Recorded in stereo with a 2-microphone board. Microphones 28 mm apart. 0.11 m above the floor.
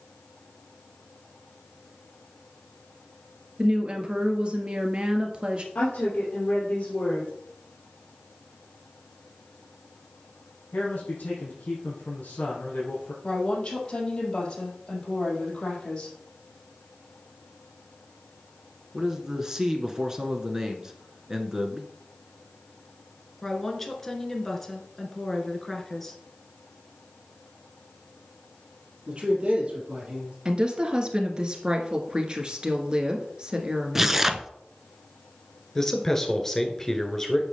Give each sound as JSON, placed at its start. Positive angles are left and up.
{"t": 3.6, "sound": "a woman speaking", "side_deg": -40, "distance_m": 1.7}
{"t": 5.8, "sound": "a woman speaking", "side_deg": 50, "distance_m": 3.0}
{"t": 10.7, "sound": "a man speaking", "side_deg": 65, "distance_m": 4.0}
{"t": 13.2, "sound": "a woman speaking", "side_deg": 40, "distance_m": 3.5}
{"t": 18.9, "sound": "a man speaking", "side_deg": -20, "distance_m": 1.2}
{"t": 23.4, "sound": "a woman speaking", "side_deg": 10, "distance_m": 1.7}
{"t": 29.1, "sound": "a man speaking", "side_deg": -40, "distance_m": 3.5}
{"t": 30.4, "sound": "a woman speaking", "side_deg": -30, "distance_m": 1.5}
{"t": 34.0, "sound": "tearing paper", "side_deg": -10, "distance_m": 0.6}
{"t": 35.8, "sound": "a man speaking", "side_deg": 15, "distance_m": 1.4}